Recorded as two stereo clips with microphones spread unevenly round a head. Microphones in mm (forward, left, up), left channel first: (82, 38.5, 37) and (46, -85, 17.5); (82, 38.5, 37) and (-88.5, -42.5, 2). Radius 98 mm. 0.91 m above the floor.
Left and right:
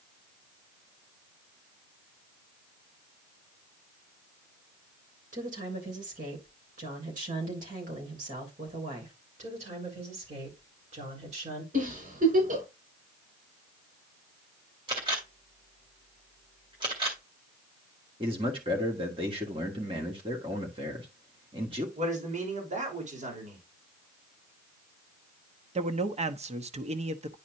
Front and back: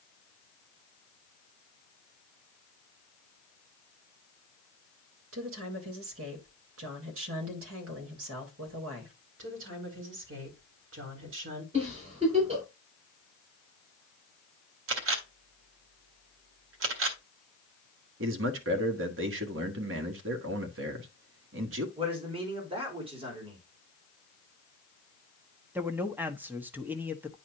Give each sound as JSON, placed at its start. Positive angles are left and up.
{"t": 5.3, "sound": "a woman speaking", "azimuth_deg": -145, "distance_m": 3.5}
{"t": 9.4, "sound": "a woman speaking", "azimuth_deg": -150, "distance_m": 4.0}
{"t": 11.7, "sound": "a giggle", "azimuth_deg": -100, "distance_m": 5.5}
{"t": 14.9, "sound": "a camera shutter", "azimuth_deg": -175, "distance_m": 1.7}
{"t": 18.2, "sound": "a man speaking", "azimuth_deg": -165, "distance_m": 1.7}
{"t": 22.0, "sound": "a man speaking", "azimuth_deg": -100, "distance_m": 3.0}
{"t": 25.8, "sound": "a man speaking", "azimuth_deg": -75, "distance_m": 1.1}